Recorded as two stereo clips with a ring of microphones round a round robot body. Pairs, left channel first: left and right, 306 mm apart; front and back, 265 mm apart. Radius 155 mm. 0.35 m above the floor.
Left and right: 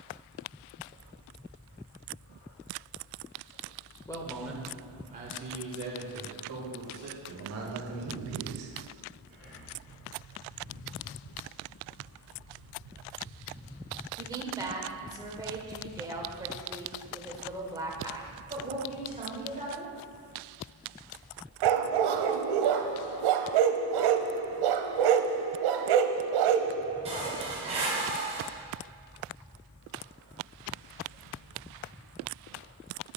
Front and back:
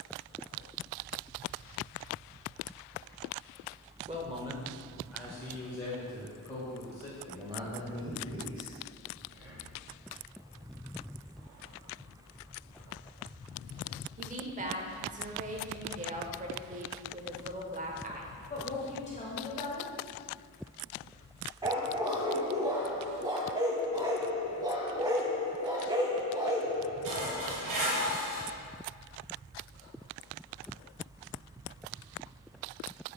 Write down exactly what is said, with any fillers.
Well, Mona, I see you there to go with the system. He leaned back and surveyed Jimmy Dale critically with his little black eye. But won't you tell me about it?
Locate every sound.
4.1 s a man speaking: 155° left, 1.0 m; by 7.2 s 65° right, 1.8 m
7.3 s a man speaking: 110° right, 1.4 m
9.3 s breathing: 145° left, 2.5 m
14.2 s a woman speaking: 155° right, 0.9 m
18.5 s a woman speaking: 40° right, 1.6 m
21.6 s a dog barking: 105° right, 0.6 m
27.1 s dishes clattering: 160° right, 3 m